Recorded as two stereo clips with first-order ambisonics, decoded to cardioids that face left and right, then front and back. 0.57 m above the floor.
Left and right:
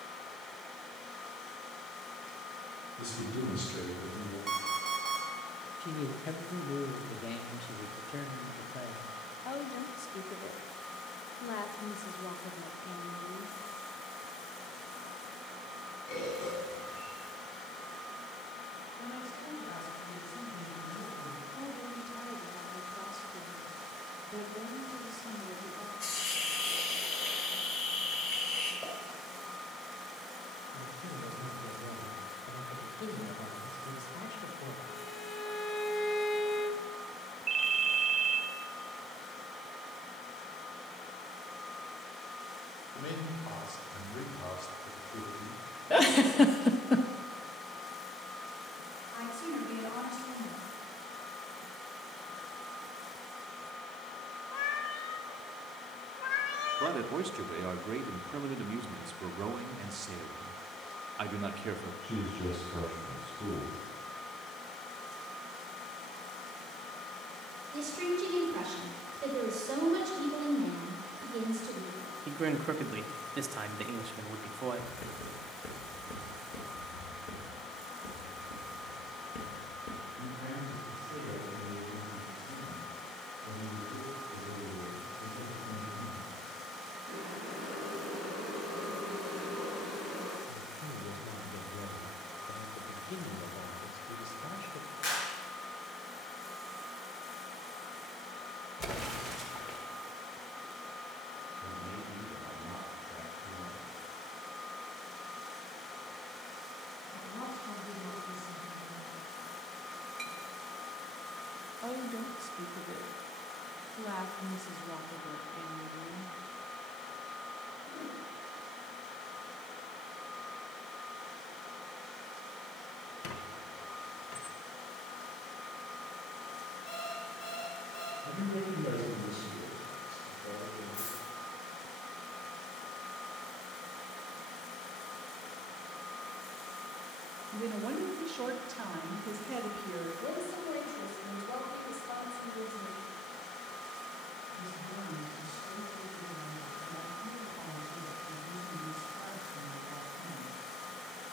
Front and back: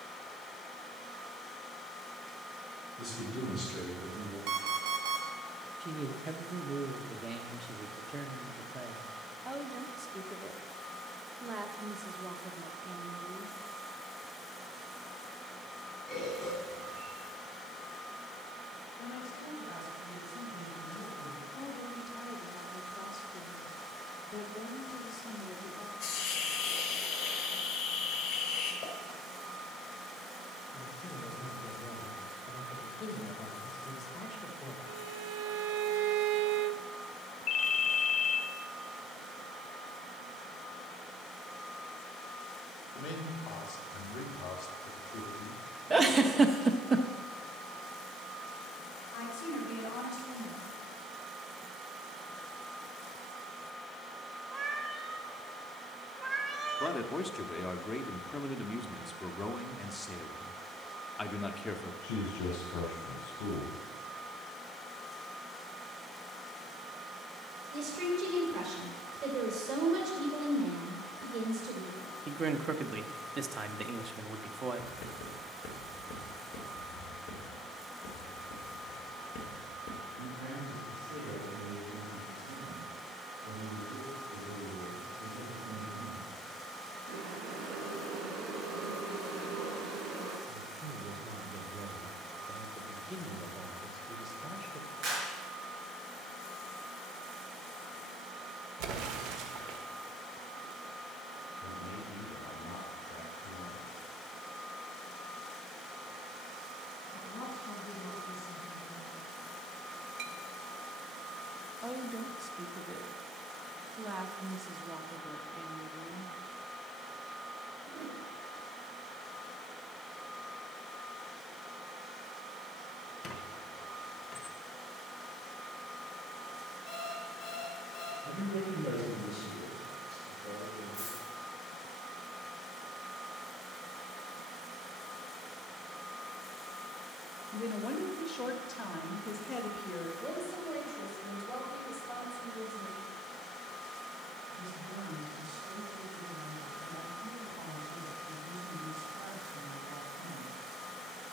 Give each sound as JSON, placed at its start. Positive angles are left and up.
{"t": 3.0, "sound": "a man speaking", "azimuth_deg": 95, "distance_m": 5.5}
{"t": 4.5, "sound": "an alarm clock", "azimuth_deg": -170, "distance_m": 1.5}
{"t": 5.8, "sound": "a man speaking", "azimuth_deg": 120, "distance_m": 0.9}
{"t": 9.4, "sound": "a woman speaking", "azimuth_deg": 110, "distance_m": 0.9}
{"t": 16.1, "sound": "a bird", "azimuth_deg": 100, "distance_m": 4.5}
{"t": 19.0, "sound": "a woman speaking", "azimuth_deg": 60, "distance_m": 3.5}
{"t": 21.5, "sound": "a woman speaking", "azimuth_deg": -15, "distance_m": 1.2}
{"t": 26.0, "sound": "a hiss", "azimuth_deg": 50, "distance_m": 2.5}
{"t": 28.8, "sound": "a pop", "azimuth_deg": 20, "distance_m": 2.5}
{"t": 30.7, "sound": "a man speaking", "azimuth_deg": 75, "distance_m": 2.0}
{"t": 34.9, "sound": "a violin", "azimuth_deg": 160, "distance_m": 0.5}
{"t": 37.5, "sound": "a ringtone", "azimuth_deg": -35, "distance_m": 1.0}
{"t": 43.0, "sound": "a man speaking", "azimuth_deg": 40, "distance_m": 1.8}
{"t": 45.9, "sound": "a giggle", "azimuth_deg": 140, "distance_m": 0.7}
{"t": 49.1, "sound": "a woman speaking", "azimuth_deg": 40, "distance_m": 3.5}
{"t": 54.5, "sound": "a cat meowing", "azimuth_deg": 110, "distance_m": 0.8}
{"t": 56.8, "sound": "a man speaking", "azimuth_deg": -70, "distance_m": 0.7}
{"t": 62.0, "sound": "a man speaking", "azimuth_deg": 0, "distance_m": 1.6}
{"t": 67.7, "sound": "a woman speaking", "azimuth_deg": -150, "distance_m": 2.5}
{"t": 72.3, "sound": "a man speaking", "azimuth_deg": -135, "distance_m": 0.7}
{"t": 74.8, "sound": "writing", "azimuth_deg": 40, "distance_m": 3.0}
{"t": 80.2, "sound": "a man speaking", "azimuth_deg": 160, "distance_m": 5.0}
{"t": 87.1, "sound": "boiling", "azimuth_deg": 175, "distance_m": 2.5}
{"t": 90.5, "sound": "a man speaking", "azimuth_deg": 105, "distance_m": 1.8}
{"t": 95.0, "sound": "a clap", "azimuth_deg": 130, "distance_m": 6.5}
{"t": 98.8, "sound": "an explosion", "azimuth_deg": 165, "distance_m": 1.5}
{"t": 101.6, "sound": "a man speaking", "azimuth_deg": 30, "distance_m": 2.5}
{"t": 107.1, "sound": "a woman speaking", "azimuth_deg": 80, "distance_m": 4.5}
{"t": 110.2, "sound": "a clink", "azimuth_deg": -170, "distance_m": 0.8}
{"t": 111.8, "sound": "a woman speaking", "azimuth_deg": 135, "distance_m": 0.9}
{"t": 117.9, "sound": "a whoosh", "azimuth_deg": 145, "distance_m": 1.6}
{"t": 123.2, "sound": "a squeak", "azimuth_deg": 65, "distance_m": 1.1}
{"t": 126.9, "sound": "an alarm clock", "azimuth_deg": 60, "distance_m": 4.0}
{"t": 128.2, "sound": "a man speaking", "azimuth_deg": 115, "distance_m": 6.5}
{"t": 130.9, "sound": "a dropped coin", "azimuth_deg": 100, "distance_m": 6.5}
{"t": 137.5, "sound": "a woman speaking", "azimuth_deg": -55, "distance_m": 1.1}
{"t": 140.2, "sound": "a woman speaking", "azimuth_deg": 95, "distance_m": 3.0}
{"t": 144.5, "sound": "a woman speaking", "azimuth_deg": -170, "distance_m": 4.0}